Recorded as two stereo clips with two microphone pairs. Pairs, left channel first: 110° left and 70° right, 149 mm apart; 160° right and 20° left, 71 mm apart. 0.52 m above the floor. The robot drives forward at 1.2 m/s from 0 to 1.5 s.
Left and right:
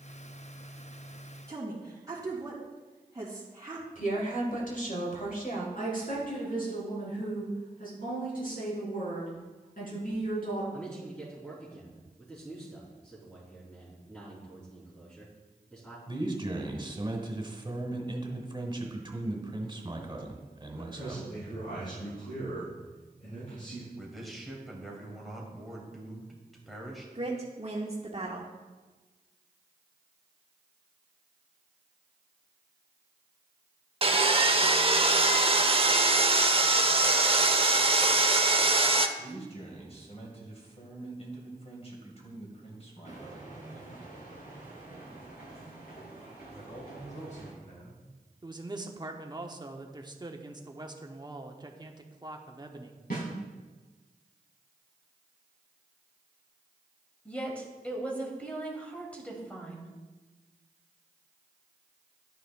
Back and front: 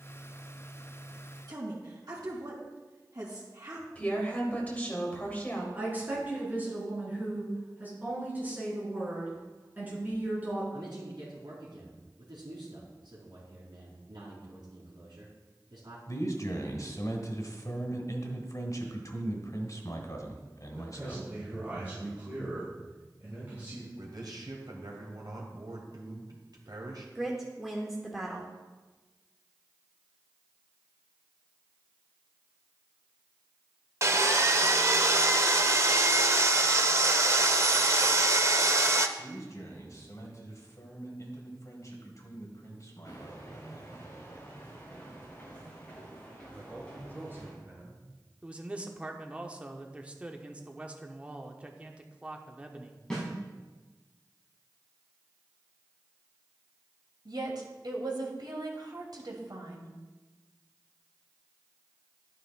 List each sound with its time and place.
1.5 s a woman speaking: straight ahead, 3 m
4.0 s a woman speaking: 130° left, 2.5 m
5.8 s a woman speaking: 85° left, 5.5 m
10.7 s a man speaking: 35° left, 4 m
16.1 s a man speaking: 125° right, 1.7 m
20.7 s a man speaking: 85° left, 5 m
24.0 s a man speaking: 20° left, 2.5 m
27.1 s a woman speaking: 60° right, 1.4 m
34.0 s sawing: 20° right, 0.6 m
39.2 s a man speaking: 155° left, 3 m
43.0 s footsteps: 150° left, 4 m; by 47.5 s 120° left, 7.5 m
46.5 s a man speaking: 75° left, 3 m
48.4 s a man speaking: 35° right, 1.0 m
53.1 s a snare drum: 120° left, 5 m
57.2 s a woman speaking: 30° left, 2 m